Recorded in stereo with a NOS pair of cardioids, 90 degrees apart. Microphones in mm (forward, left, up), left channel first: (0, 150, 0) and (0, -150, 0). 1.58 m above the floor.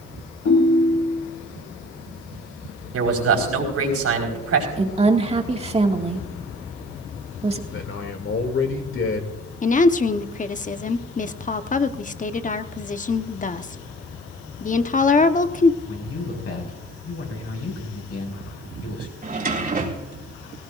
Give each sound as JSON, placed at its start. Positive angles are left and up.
{"t": 0.5, "sound": "a ringtone", "azimuth_deg": 65, "distance_m": 6.5}
{"t": 2.9, "sound": "a man speaking", "azimuth_deg": -55, "distance_m": 4.5}
{"t": 4.8, "sound": "a woman speaking", "azimuth_deg": -20, "distance_m": 2.0}
{"t": 7.7, "sound": "a man speaking", "azimuth_deg": 40, "distance_m": 2.5}
{"t": 9.6, "sound": "a woman speaking", "azimuth_deg": 25, "distance_m": 1.0}
{"t": 15.8, "sound": "a man speaking", "azimuth_deg": 50, "distance_m": 6.0}
{"t": 19.2, "sound": "a drawer", "azimuth_deg": -30, "distance_m": 3.5}